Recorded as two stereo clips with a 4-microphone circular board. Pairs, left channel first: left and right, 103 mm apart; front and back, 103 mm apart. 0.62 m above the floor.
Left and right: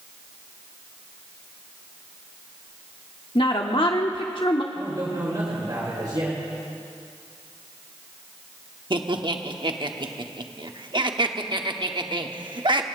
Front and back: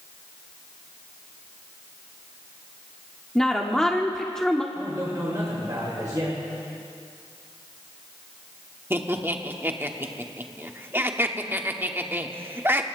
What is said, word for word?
Not a modern picture of my... Oh, don't know nothing about it as yet.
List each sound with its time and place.
3.4 s a woman speaking: 85° left, 1.0 m
4.8 s a man speaking: 130° right, 3 m
8.9 s laughter: 115° right, 1.0 m